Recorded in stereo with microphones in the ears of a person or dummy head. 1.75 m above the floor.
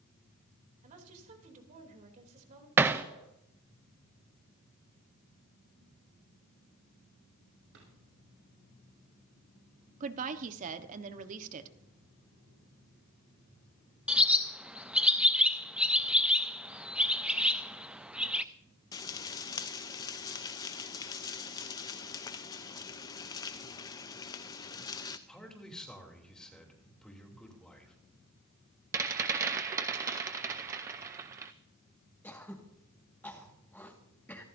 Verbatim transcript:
I must do something to warn her against this vulnerability. Goodbye, he said, and then released it. Heartily sorry, he said, for your good wife.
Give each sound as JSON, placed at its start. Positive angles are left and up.
{"t": 0.8, "sound": "a woman speaking", "side_deg": -45, "distance_m": 3.0}
{"t": 2.8, "sound": "hammering", "side_deg": -15, "distance_m": 0.5}
{"t": 7.7, "sound": "a drawer", "side_deg": -75, "distance_m": 6.5}
{"t": 10.0, "sound": "a woman speaking", "side_deg": -50, "distance_m": 1.3}
{"t": 14.1, "sound": "a bird", "side_deg": -5, "distance_m": 0.6}
{"t": 18.9, "sound": "frying", "side_deg": 25, "distance_m": 0.7}
{"t": 25.3, "sound": "a man speaking", "side_deg": 0, "distance_m": 3.0}
{"t": 28.9, "sound": "a rattle", "side_deg": -15, "distance_m": 0.6}
{"t": 32.2, "sound": "throat clearing", "side_deg": 10, "distance_m": 1.8}